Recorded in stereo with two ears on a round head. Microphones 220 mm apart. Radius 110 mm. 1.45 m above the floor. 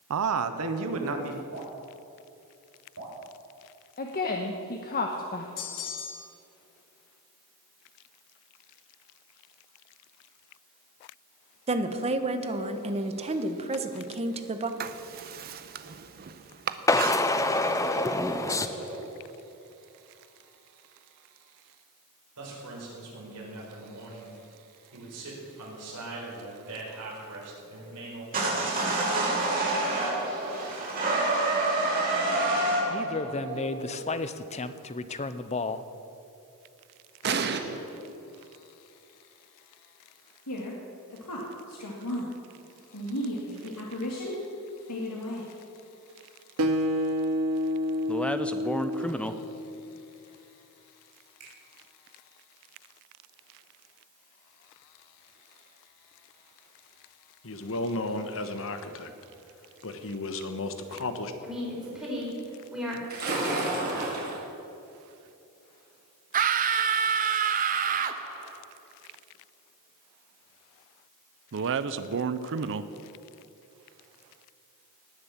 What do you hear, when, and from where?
0.1 s a man speaking: 60° right (ahead or behind), 0.5 m; by 1.4 s 65° right (ahead or behind), 1.9 m
1.5 s dripping: 75° right (ahead or behind), 4.5 m
4.0 s a woman speaking: 40° left (ahead or behind), 1.0 m
5.6 s a bell: 60° left (ahead or behind), 1.9 m
11.7 s a woman speaking: 30° right (ahead or behind), 1.0 m
14.8 s writing: 40° right (ahead or behind), 0.6 m
16.9 s a drill: 15° left (ahead or behind), 0.6 m
22.4 s a man speaking: 75° right (ahead or behind), 5 m
28.3 s sawing: 40° right (ahead or behind), 5 m
32.9 s a man speaking: 30° left (ahead or behind), 0.6 m
37.2 s an explosion: 50° right (ahead or behind), 1.1 m
40.5 s a woman speaking: 80° left, 1.9 m
46.6 s a guitar: 70° right (ahead or behind), 2 m
48.1 s a man speaking: 5° left (ahead or behind), 0.6 m
51.4 s a finger snap: 80° right, 5.5 m
57.4 s a man speaking: 60° left (ahead or behind), 1.2 m
61.4 s a woman speaking: 5° right (ahead or behind), 3.5 m
63.1 s a splash: 45° right (ahead or behind), 4 m
66.3 s a scream: 35° right (ahead or behind), 0.6 m
71.5 s a man speaking: 55° right (ahead or behind), 0.6 m